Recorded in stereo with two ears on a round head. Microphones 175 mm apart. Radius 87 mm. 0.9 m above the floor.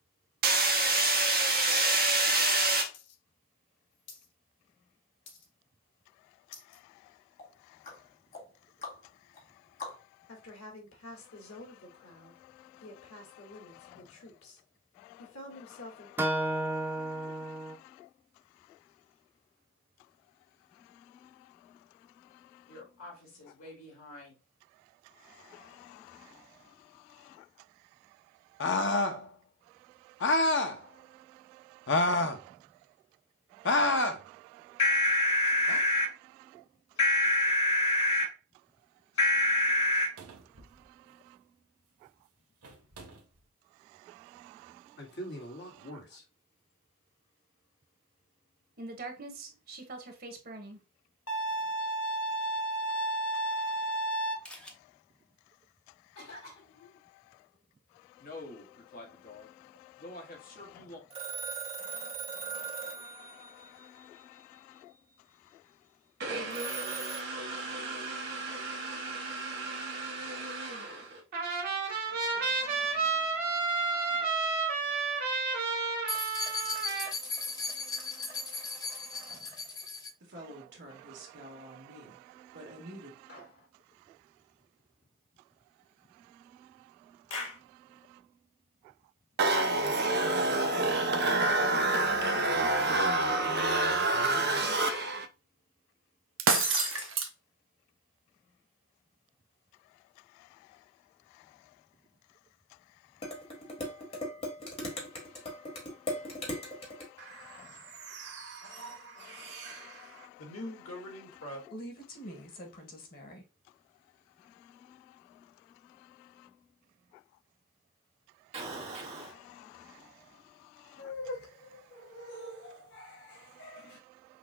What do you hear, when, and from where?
0.4 s hammering: 50° right (ahead or behind), 0.7 m
2.9 s a dropped coin: 65° left (ahead or behind), 1.8 m
7.4 s ticking: 45° left (ahead or behind), 1.9 m
10.3 s a woman speaking: 80° left, 1.7 m
16.2 s a guitar: 10° right (ahead or behind), 0.5 m
22.7 s a woman speaking: 80° left, 2 m
28.6 s a scream: 60° left (ahead or behind), 0.6 m
34.8 s an alarm: 70° left (ahead or behind), 3 m
40.2 s a cupboard door: 90° right, 1.2 m
45.0 s a man speaking: 60° left (ahead or behind), 1.6 m
48.8 s a woman speaking: 50° right (ahead or behind), 1.2 m
51.3 s a violin: 75° left (ahead or behind), 1.4 m
54.5 s a camera shutter: 5° left (ahead or behind), 0.8 m
56.1 s a cough: 85° left, 3 m
58.2 s a man speaking: 45° left (ahead or behind), 1.3 m
61.1 s a phone ringing: 30° right (ahead or behind), 1.5 m
66.2 s a blender: 60° right (ahead or behind), 1.6 m
71.3 s a trumpet: 50° right (ahead or behind), 2 m
76.1 s keys jangling: 20° left (ahead or behind), 1.2 m
80.2 s a woman speaking: 60° right (ahead or behind), 1.7 m
83.3 s a gunshot: 80° left, 3 m
87.3 s a clap: 70° left (ahead or behind), 1.5 m
89.4 s a zipper: 55° right (ahead or behind), 0.5 m
96.4 s breaking glass: 75° right (ahead or behind), 0.6 m
103.2 s dishes clattering: 30° left (ahead or behind), 1.3 m
107.2 s a bird: 60° right (ahead or behind), 1.0 m
110.4 s a man speaking: 80° left, 1.8 m
111.7 s a woman speaking: 50° left (ahead or behind), 1.3 m
118.5 s an explosion: 35° right (ahead or behind), 1.4 m
121.0 s laughter: 70° left (ahead or behind), 2.5 m